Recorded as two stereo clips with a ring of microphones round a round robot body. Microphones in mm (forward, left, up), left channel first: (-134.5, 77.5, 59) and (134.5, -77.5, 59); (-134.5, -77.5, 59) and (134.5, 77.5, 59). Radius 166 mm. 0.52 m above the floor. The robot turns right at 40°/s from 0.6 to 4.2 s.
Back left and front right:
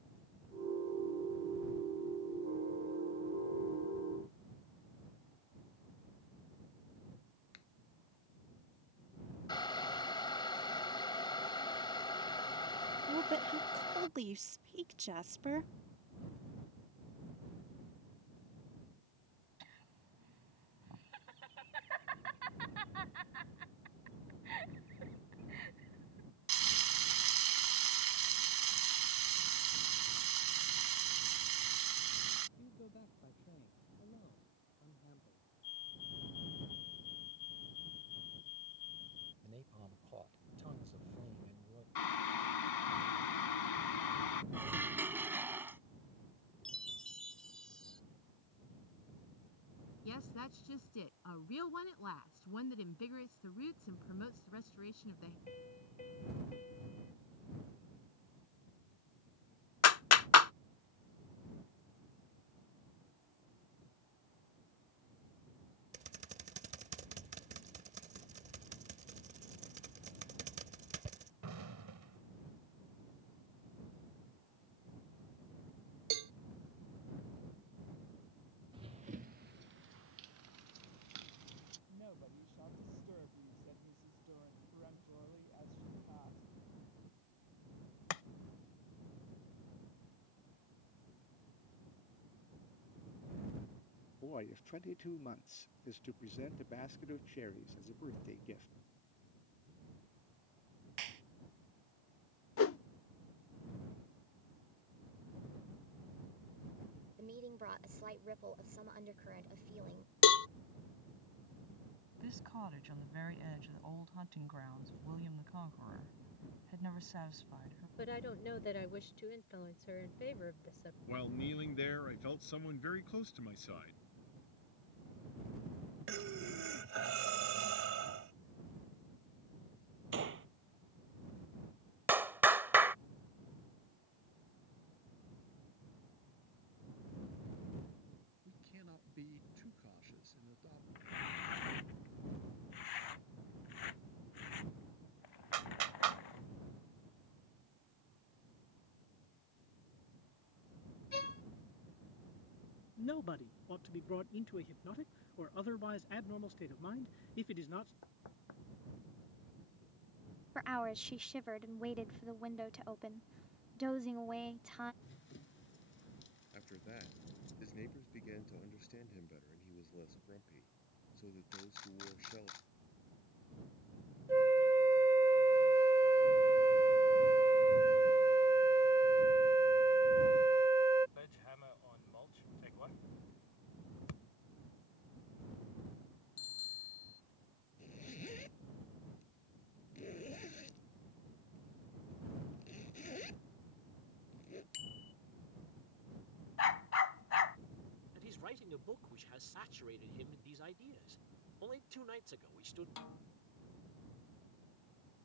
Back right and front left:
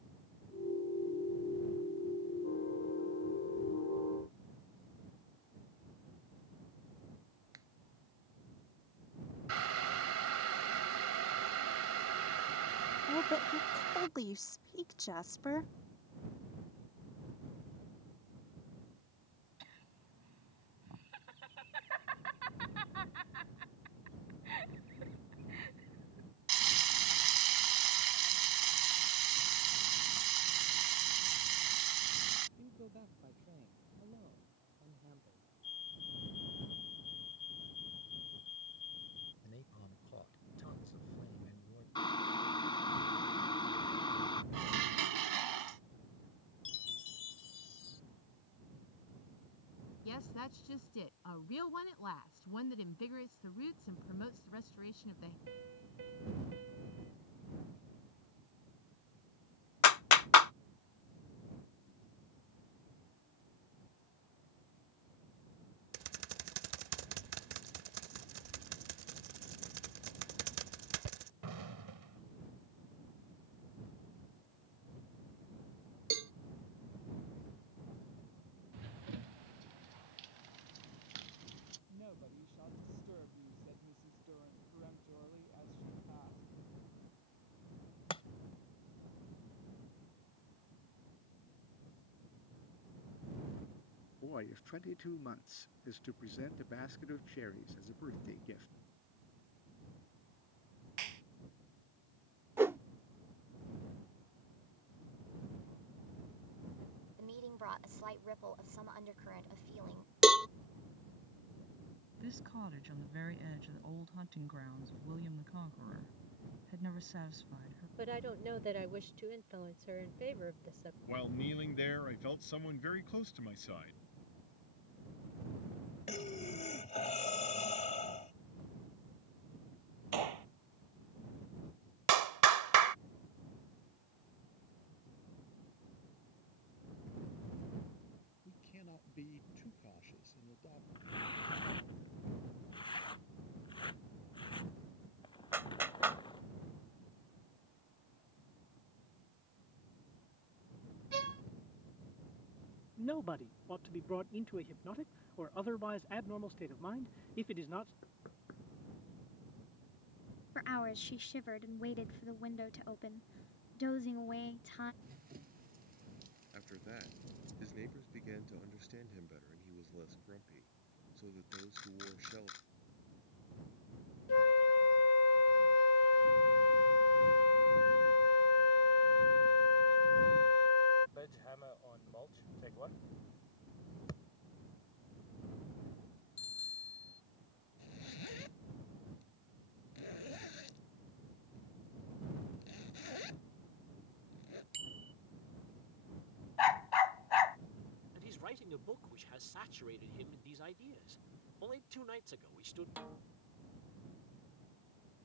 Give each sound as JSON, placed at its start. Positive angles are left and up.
{"t": 7.5, "sound": "a finger snap", "azimuth_deg": 110}
{"t": 9.5, "sound": "boiling", "azimuth_deg": 75}
{"t": 13.1, "sound": "a woman speaking", "azimuth_deg": -80}
{"t": 19.6, "sound": "laughter", "azimuth_deg": -5}
{"t": 26.5, "sound": "frying", "azimuth_deg": 15}
{"t": 32.6, "sound": "a man speaking", "azimuth_deg": 90}
{"t": 35.6, "sound": "a fire alarm", "azimuth_deg": 160}
{"t": 39.4, "sound": "a man speaking", "azimuth_deg": -100}
{"t": 42.0, "sound": "boiling", "azimuth_deg": 135}
{"t": 44.5, "sound": "dishes clattering", "azimuth_deg": 55}
{"t": 46.6, "sound": "a chime", "azimuth_deg": -120}
{"t": 50.0, "sound": "a woman speaking", "azimuth_deg": -170}
{"t": 55.5, "sound": "a piano", "azimuth_deg": 80}
{"t": 59.8, "sound": "a clap", "azimuth_deg": -175}
{"t": 65.9, "sound": "typing on a keyboard", "azimuth_deg": 40}
{"t": 71.4, "sound": "an explosion", "azimuth_deg": 5}
{"t": 76.1, "sound": "a cowbell", "azimuth_deg": -25}
{"t": 78.7, "sound": "running footsteps", "azimuth_deg": 45}
{"t": 81.9, "sound": "a woman speaking", "azimuth_deg": -5}
{"t": 88.1, "sound": "chopping", "azimuth_deg": 135}
{"t": 94.2, "sound": "a man speaking", "azimuth_deg": -155}
{"t": 101.0, "sound": "a clap", "azimuth_deg": -5}
{"t": 102.6, "sound": "a whoosh", "azimuth_deg": 110}
{"t": 107.2, "sound": "a woman speaking", "azimuth_deg": 30}
{"t": 110.2, "sound": "a cowbell", "azimuth_deg": 120}
{"t": 112.2, "sound": "a woman speaking", "azimuth_deg": -25}
{"t": 118.0, "sound": "a woman speaking", "azimuth_deg": 95}
{"t": 121.1, "sound": "a man speaking", "azimuth_deg": -175}
{"t": 126.1, "sound": "breathing", "azimuth_deg": -80}
{"t": 130.1, "sound": "a gunshot", "azimuth_deg": 25}
{"t": 132.1, "sound": "a clap", "azimuth_deg": 55}
{"t": 138.4, "sound": "a man speaking", "azimuth_deg": -80}
{"t": 140.9, "sound": "tearing paper", "azimuth_deg": 135}
{"t": 145.5, "sound": "a clap", "azimuth_deg": -55}
{"t": 151.1, "sound": "a violin", "azimuth_deg": 90}
{"t": 153.0, "sound": "a man speaking", "azimuth_deg": 125}
{"t": 158.0, "sound": "knocking", "azimuth_deg": 155}
{"t": 160.6, "sound": "a woman speaking", "azimuth_deg": -115}
{"t": 165.0, "sound": "running footsteps", "azimuth_deg": 95}
{"t": 166.5, "sound": "a man speaking", "azimuth_deg": 85}
{"t": 171.5, "sound": "a camera shutter", "azimuth_deg": 155}
{"t": 174.3, "sound": "a flute", "azimuth_deg": -110}
{"t": 181.2, "sound": "hammering", "azimuth_deg": 130}
{"t": 186.4, "sound": "a bicycle bell", "azimuth_deg": 155}
{"t": 187.8, "sound": "a zipper", "azimuth_deg": -145}
{"t": 194.7, "sound": "a bicycle bell", "azimuth_deg": 105}
{"t": 196.6, "sound": "a dog barking", "azimuth_deg": -160}
{"t": 198.2, "sound": "a man speaking", "azimuth_deg": 5}
{"t": 203.0, "sound": "a snare drum", "azimuth_deg": 115}